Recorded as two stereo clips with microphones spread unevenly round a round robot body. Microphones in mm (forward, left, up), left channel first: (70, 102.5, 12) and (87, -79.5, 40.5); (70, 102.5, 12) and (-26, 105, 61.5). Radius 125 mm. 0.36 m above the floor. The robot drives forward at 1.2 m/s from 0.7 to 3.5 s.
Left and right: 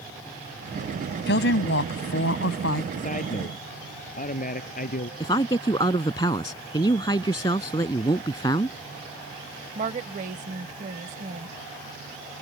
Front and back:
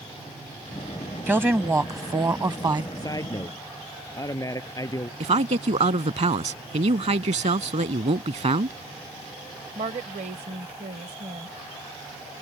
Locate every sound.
1.3 s a woman speaking: 95° left; by 2.9 s 130° left
3.0 s a man speaking: 50° left; by 5.1 s 55° left
5.2 s a woman speaking: 170° left
9.8 s a woman speaking: 140° right